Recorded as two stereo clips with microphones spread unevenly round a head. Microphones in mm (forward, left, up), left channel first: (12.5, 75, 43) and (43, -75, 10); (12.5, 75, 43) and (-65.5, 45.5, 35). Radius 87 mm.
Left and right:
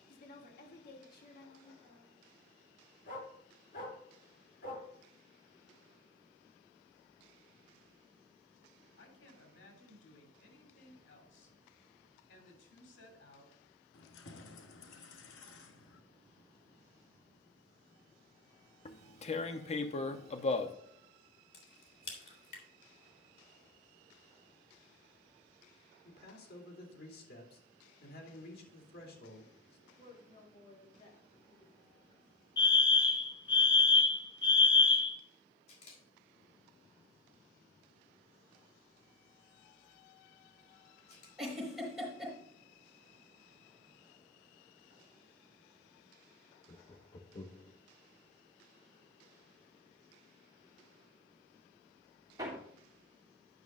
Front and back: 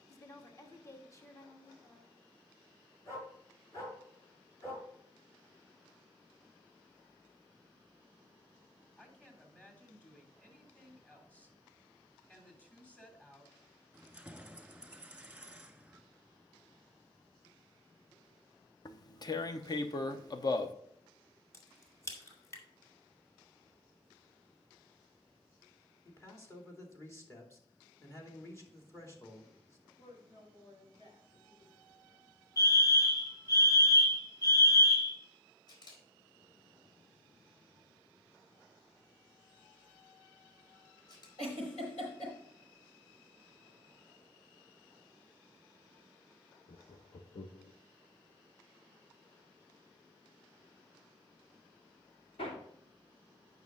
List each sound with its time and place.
0.1 s a woman speaking: 75° left, 2.5 m
3.0 s a dog barking: 70° left, 6 m
9.0 s a woman speaking: 95° left, 3.5 m
13.9 s keys jangling: 120° left, 1.5 m
18.9 s tearing paper: 50° left, 0.9 m
21.5 s a crack: 75° left, 2.5 m
26.1 s a man speaking: 80° left, 3 m
30.0 s a woman speaking: 55° left, 5 m
32.6 s a fire alarm: 40° left, 1.8 m
35.7 s a camera shutter: 55° left, 4.5 m
41.4 s a giggle: 10° left, 5 m
46.7 s laughter: 40° left, 0.9 m
52.4 s hammering: 15° right, 3 m